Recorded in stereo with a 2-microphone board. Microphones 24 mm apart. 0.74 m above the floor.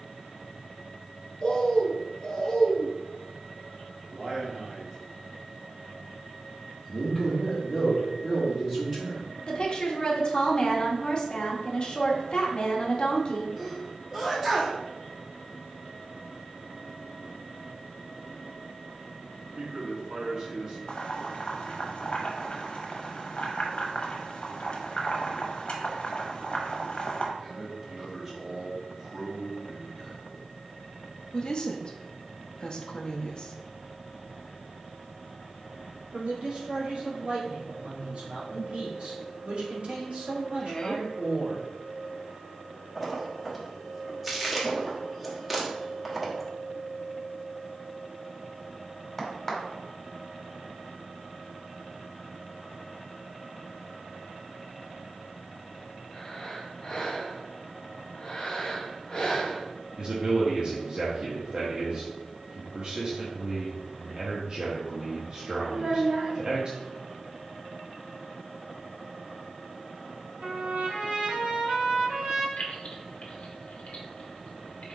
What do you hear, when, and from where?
1.4 s a bird: 35° left (ahead or behind), 1.0 m
4.1 s a man speaking: 30° right (ahead or behind), 2.0 m
6.8 s a man speaking: 20° right (ahead or behind), 1.7 m
9.5 s a woman speaking: 40° left (ahead or behind), 1.0 m
13.6 s a sneeze: 20° right (ahead or behind), 1.9 m
19.6 s a man speaking: 35° right (ahead or behind), 1.8 m
20.9 s boiling: 55° left (ahead or behind), 0.9 m
27.4 s a man speaking: 20° right (ahead or behind), 1.7 m
31.3 s a woman speaking: 35° left (ahead or behind), 0.7 m
36.1 s a man speaking: 60° right (ahead or behind), 1.7 m
40.6 s a woman speaking: 25° left (ahead or behind), 0.5 m
43.0 s a splash: 5° right (ahead or behind), 1.1 m
49.2 s a crack: 10° left (ahead or behind), 1.5 m
56.1 s breathing: 30° left (ahead or behind), 1.2 m
60.0 s a man speaking: 40° right (ahead or behind), 0.9 m
65.7 s a child speaking: 35° right (ahead or behind), 0.5 m
70.4 s a trumpet: 65° right (ahead or behind), 1.5 m
72.6 s keys jangling: 70° left (ahead or behind), 0.9 m